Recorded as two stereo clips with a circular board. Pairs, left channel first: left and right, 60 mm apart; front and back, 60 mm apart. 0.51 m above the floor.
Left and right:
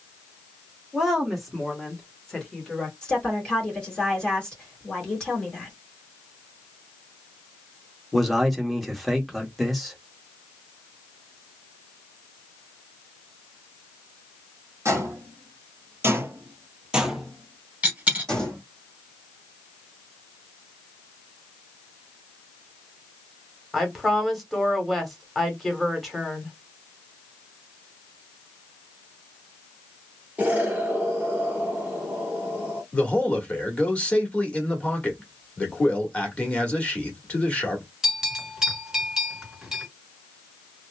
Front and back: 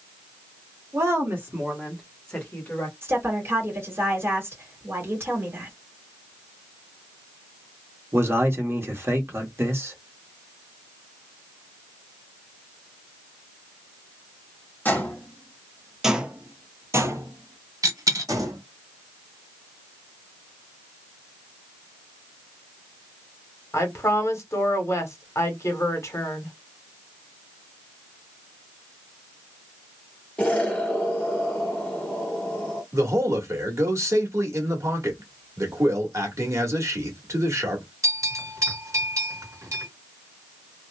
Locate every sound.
0.9 s a woman speaking: 175° right, 1.6 m; by 2.9 s 15° left, 1.4 m
3.0 s a woman speaking: 155° left, 1.6 m
8.1 s a man speaking: straight behind, 1.1 m
14.8 s footsteps: 55° right, 1.0 m; by 18.6 s 165° left, 1.3 m
17.8 s a dropped coin: 160° right, 1.4 m
23.7 s a woman speaking: 5° right, 1.2 m
30.4 s an explosion: 50° right, 1.4 m
32.9 s a man speaking: 155° left, 1.2 m
38.0 s a bell: 170° right, 1.9 m